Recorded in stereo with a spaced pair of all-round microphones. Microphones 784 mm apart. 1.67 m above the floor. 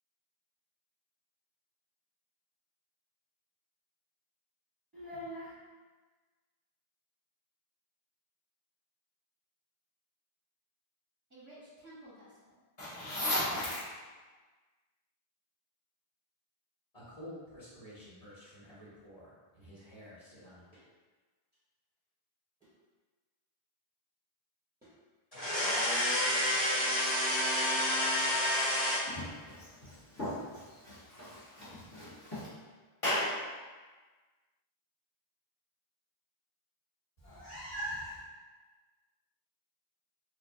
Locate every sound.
4.9 s a child speaking: 10° right (ahead or behind), 1.5 m
11.3 s a woman speaking: 25° right (ahead or behind), 0.7 m
12.8 s a zipper: 40° left (ahead or behind), 1.1 m
16.9 s a man speaking: 50° left (ahead or behind), 1.3 m
20.7 s footsteps: 15° right (ahead or behind), 1.7 m; by 25.0 s 5° right (ahead or behind), 2.5 m
25.3 s a blender: 45° left (ahead or behind), 2.0 m
29.1 s running footsteps: 10° left (ahead or behind), 1.8 m; by 32.5 s 30° left (ahead or behind), 2 m
33.0 s a clap: 45° left (ahead or behind), 1.3 m
37.2 s a cat meowing: 50° left (ahead or behind), 1.5 m